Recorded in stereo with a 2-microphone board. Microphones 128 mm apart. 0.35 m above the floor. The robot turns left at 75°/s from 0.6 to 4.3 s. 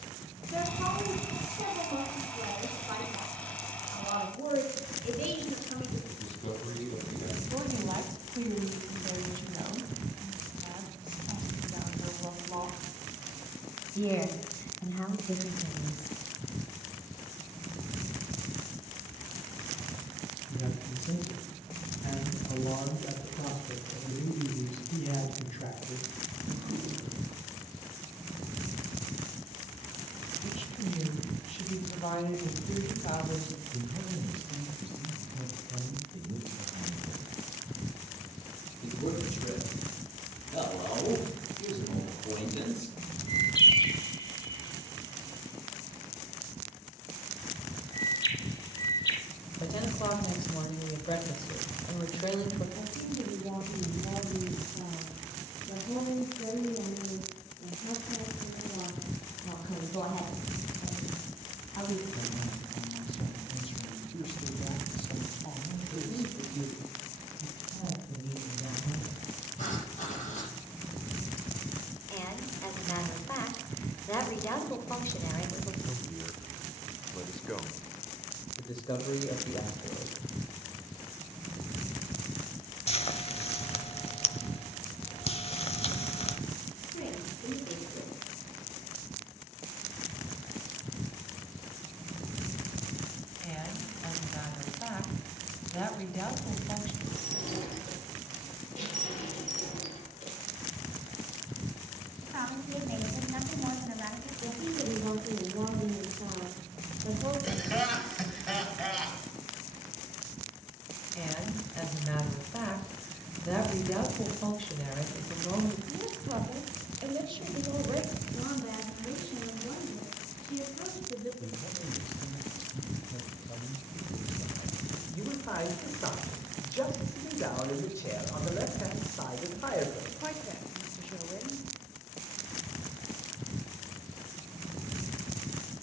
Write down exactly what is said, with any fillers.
There are probably several books as well. This is quite a lot of words. A baby is coming to discovery of the Gordon left clearly very much known. Dad passing down her rough locks. Dear, and how different it is. He had consented, and alarmed at the prospect of the new disease he had contracted. Each commune should be provided with thirty hours of the It's worth a trip. Hello, here's an old acquaintance. By ten o'clock next morning, we had breakfasted and were trailing toward. I seem to be walking in lovely style. The homing, friendly animals, the houseplant and the rock. Well, Coney, go ahead. Thank you. I'll leave. I then found myself answering fiercely back to some taunt. It is that you, you can't demean me that way. And, as a matter of fact, that redoubtable functionary was a... Oh dear. Let us go. The discovery of the asteroid. Spring in the big woods. And, as a matter of fact, that redoubtable function... The promise he had made was nothing more than a ratification. I seem to be walking in loveliness style. The hope... And, as a matter of fact, that redoubtable functionary was alone with... Yes, Papa, and it shall be all right. Drawn by admiration and wonder, she approached the... When Cornelius stands to see the puppy coming, it lives behind the book. You will find the sergeant just sitting down in the chair on the left-hand side of the fireplace. Quite there, Mister Sherwin.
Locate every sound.
0.5 s a woman speaking: 25° left, 3.5 m; by 6.0 s 105° left, 3.5 m
6.1 s a man speaking: 65° left (ahead or behind), 3 m
7.5 s a woman speaking: 35° right (ahead or behind), 1.8 m
13.9 s a woman speaking: 20° left (ahead or behind), 1.8 m
20.4 s a man speaking: 65° left (ahead or behind), 3.5 m
26.5 s a drawer: 45° right (ahead or behind), 1.5 m
30.4 s a woman speaking: 55° left (ahead or behind), 2 m
33.7 s a man speaking: 50° right (ahead or behind), 2 m
38.8 s a man speaking: 65° left (ahead or behind), 4.5 m
43.3 s a bird: 35° left (ahead or behind), 1.3 m
49.6 s a woman speaking: 40° left (ahead or behind), 1.5 m
52.8 s a woman speaking: 45° left (ahead or behind), 6 m
59.4 s a woman speaking: 40° left (ahead or behind), 3 m
62.1 s a man speaking: 45° left (ahead or behind), 2 m
65.5 s a man speaking: 35° left (ahead or behind), 4 m
69.6 s writing: 70° left (ahead or behind), 6.5 m
72.1 s a woman speaking: 20° left (ahead or behind), 1.5 m
75.8 s a man speaking: 5° left (ahead or behind), 0.9 m
78.6 s a man speaking: 35° left (ahead or behind), 1.1 m
82.9 s frying: 50° left (ahead or behind), 0.7 m
86.8 s a woman speaking: 70° left (ahead or behind), 4.5 m
93.4 s a woman speaking: 10° left (ahead or behind), 2.0 m
97.0 s dishes clattering: 75° left (ahead or behind), 3.5 m
102.2 s a woman speaking: 20° right (ahead or behind), 2.5 m
104.4 s a woman speaking: 40° right (ahead or behind), 1.5 m
107.4 s laughter: centre (ahead or behind), 2.5 m
111.2 s a woman speaking: 5° left (ahead or behind), 1.3 m
115.9 s a woman speaking: 40° right (ahead or behind), 1.4 m
118.2 s a woman speaking: 45° left (ahead or behind), 3.5 m
121.4 s a man speaking: 50° left (ahead or behind), 1.4 m
125.1 s a man speaking: 25° left (ahead or behind), 1.3 m
130.2 s a woman speaking: 5° left (ahead or behind), 0.9 m